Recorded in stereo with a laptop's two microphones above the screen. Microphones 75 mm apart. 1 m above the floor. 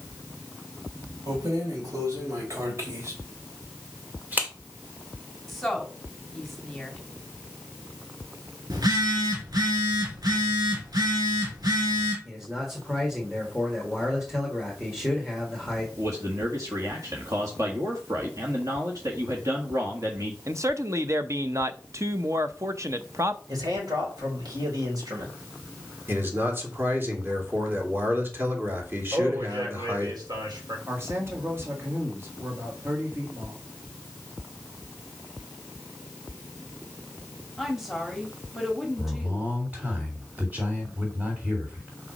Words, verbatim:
Opening and closing my car keys. So, he sneered. It is not surprising, therefore, that wireless telegraphy should have the high... Was the nervous reaction caused by your fright and the knowledge that you had done wrong that made... And certainly there being not two more fortunate prop... His hand dropped from the key of the instrument. It is not surprising, therefore, that wireless telegraphy should oh, have the height... Our Santa Rosa canoes were about thirty feet long. I'm sorry, but it wouldn't do. For a long time, the giant would not hear of it.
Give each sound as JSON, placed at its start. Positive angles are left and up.
{"t": 1.3, "sound": "keys jangling", "side_deg": -55, "distance_m": 4.0}
{"t": 5.5, "sound": "a woman speaking", "side_deg": 5, "distance_m": 2.5}
{"t": 8.7, "sound": "a phone buzzing", "side_deg": -60, "distance_m": 2.5}
{"t": 12.2, "sound": "a man speaking", "side_deg": -5, "distance_m": 1.6}
{"t": 16.0, "sound": "a man speaking", "side_deg": -45, "distance_m": 1.7}
{"t": 20.5, "sound": "a man speaking", "side_deg": -40, "distance_m": 0.9}
{"t": 23.5, "sound": "a man speaking", "side_deg": -65, "distance_m": 4.0}
{"t": 26.1, "sound": "a man speaking", "side_deg": -30, "distance_m": 3.0}
{"t": 29.1, "sound": "a man speaking", "side_deg": -70, "distance_m": 3.5}
{"t": 30.9, "sound": "a man speaking", "side_deg": -35, "distance_m": 1.6}
{"t": 37.6, "sound": "a woman speaking", "side_deg": -5, "distance_m": 2.0}
{"t": 39.0, "sound": "a man speaking", "side_deg": -25, "distance_m": 3.5}